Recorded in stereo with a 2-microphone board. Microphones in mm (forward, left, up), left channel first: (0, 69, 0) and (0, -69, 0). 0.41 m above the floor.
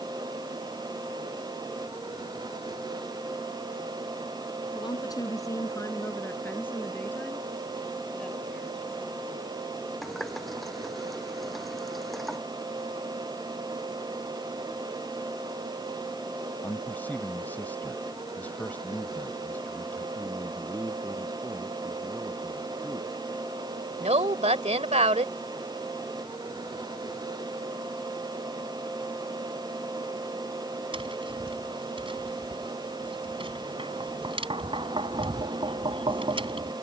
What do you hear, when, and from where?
4.8 s a woman speaking: 35° left (ahead or behind); by 9.4 s 5° left (ahead or behind)
10.0 s a running tap: centre (ahead or behind)
16.6 s a man speaking: 15° left (ahead or behind)
20.1 s a man speaking: 25° right (ahead or behind)
24.0 s a woman speaking: 50° right (ahead or behind)
30.9 s tapping: 40° right (ahead or behind)